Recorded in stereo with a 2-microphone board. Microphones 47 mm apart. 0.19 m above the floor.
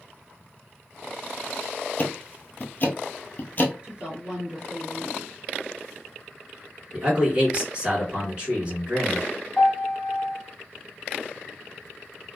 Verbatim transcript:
She felt wonderfully relieved. The ugly apes sat upon the trees and grinned.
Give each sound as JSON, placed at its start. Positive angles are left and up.
{"t": 2.0, "sound": "ticking", "side_deg": 40, "distance_m": 0.7}
{"t": 3.8, "sound": "a woman speaking", "side_deg": -25, "distance_m": 2.0}
{"t": 6.9, "sound": "a man speaking", "side_deg": -20, "distance_m": 1.8}
{"t": 9.6, "sound": "a piano", "side_deg": -5, "distance_m": 0.8}